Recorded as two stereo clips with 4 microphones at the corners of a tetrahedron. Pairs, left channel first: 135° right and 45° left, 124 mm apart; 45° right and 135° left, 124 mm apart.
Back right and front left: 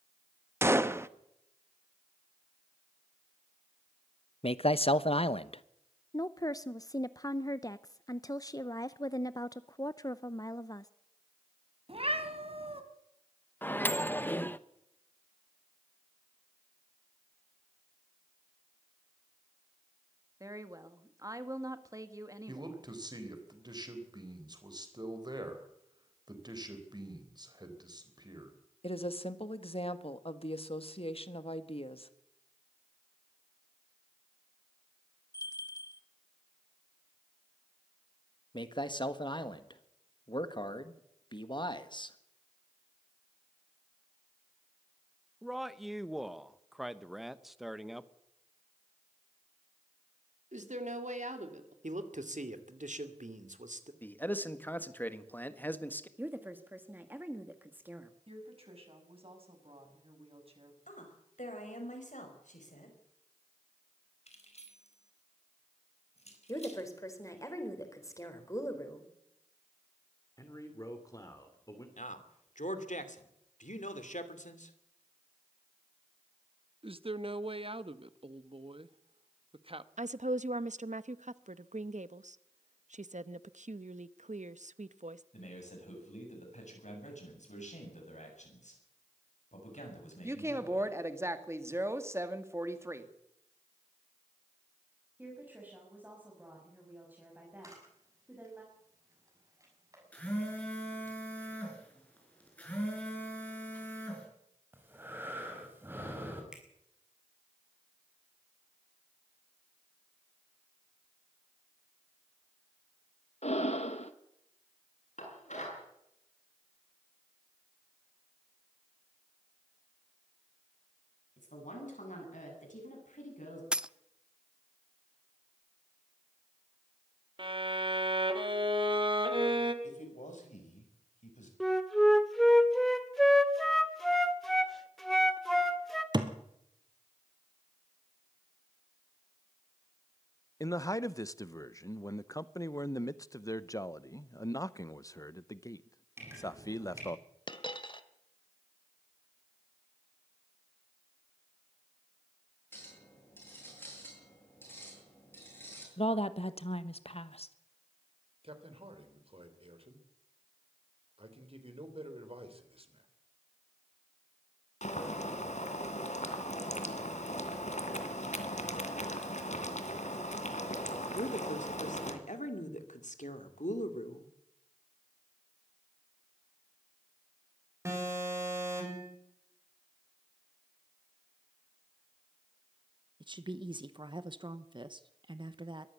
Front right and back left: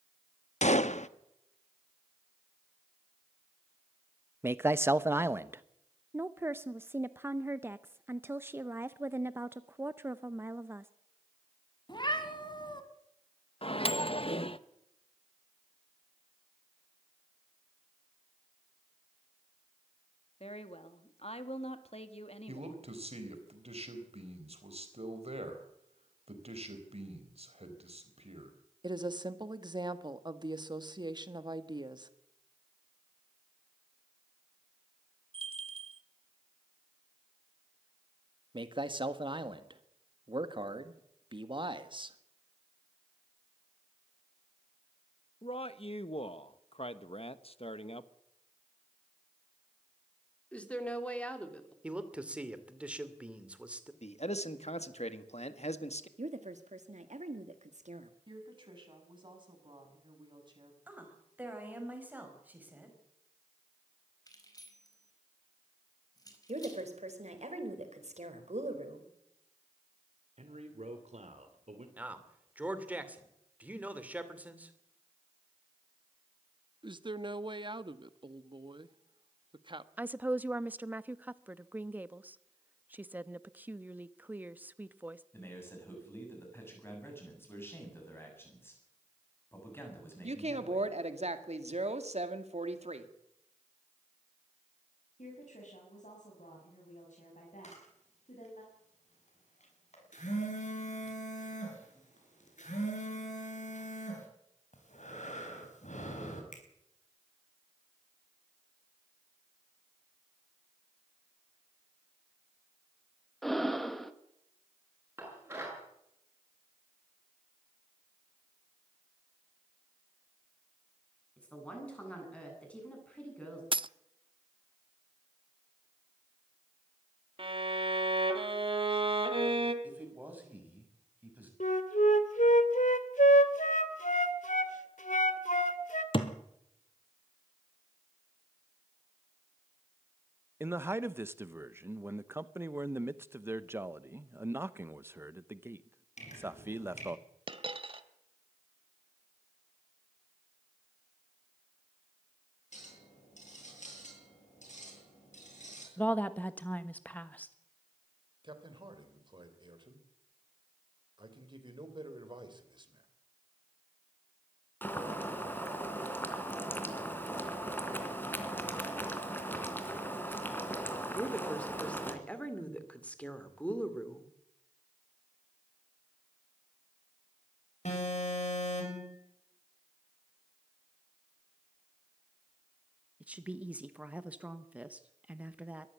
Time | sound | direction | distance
0.6 | a gunshot | 25° right | 0.9 m
4.4 | a man speaking | 160° right | 0.8 m
6.1 | a woman speaking | 170° right | 0.6 m
11.9 | a cat meowing | 5° left | 2 m
13.6 | a microwave | 65° right | 0.8 m
20.4 | a woman speaking | 15° right | 1.9 m
22.5 | a man speaking | 100° left | 3.5 m
28.8 | a woman speaking | 175° right | 1.4 m
35.3 | a bell | 165° left | 1.2 m
38.5 | a man speaking | 175° left | 1.6 m
45.4 | a man speaking | 45° right | 1.1 m
50.5 | a woman speaking | 35° left | 3 m
51.8 | a man speaking | 55° left | 2.5 m
54.0 | a man speaking | 60° right | 1.6 m
56.2 | a woman speaking | 120° left | 1.4 m
58.3 | a woman speaking | 85° left | 6 m
60.9 | a woman speaking | 150° right | 5.5 m
64.3 | keys jangling | 105° right | 4 m
66.5 | a woman speaking | 160° left | 4 m
70.4 | a man speaking | 160° left | 2.5 m
72.0 | a man speaking | 145° right | 2.5 m
76.8 | a woman speaking | 85° left | 1.1 m
80.0 | a woman speaking | 60° left | 0.8 m
85.3 | a man speaking | 115° right | 8 m
90.2 | a woman speaking | 110° left | 2 m
95.2 | a woman speaking | 30° right | 5.5 m
97.6 | a camera shutter | 20° right | 7.5 m
100.1 | a phone buzzing | 55° right | 6.5 m
104.7 | breathing | 30° right | 5.5 m
106.5 | a finger snap | 40° right | 7 m
113.4 | breathing | 135° right | 1.5 m
115.2 | dishes clattering | 155° right | 8 m
121.4 | a woman speaking | 125° right | 9 m
123.7 | a dropped coin | 120° left | 0.5 m
127.4 | a violin | 90° left | 2 m
129.8 | a man speaking | 150° right | 6 m
131.6 | a flute | 50° right | 1.8 m
136.1 | a thud | 5° right | 1.9 m
140.6 | a man speaking | 175° right | 0.7 m
146.2 | dripping | 25° right | 9 m
147.5 | a dropped coin | straight behind | 1.5 m
152.7 | a clink | 65° right | 10 m
156.0 | a woman speaking | 120° right | 1.3 m
158.4 | a man speaking | 85° left | 3 m
164.8 | boiling | 120° right | 2.5 m
171.2 | a woman speaking | 125° right | 2.5 m
177.8 | an alarm | 25° right | 7.5 m
183.2 | a woman speaking | 65° left | 1.0 m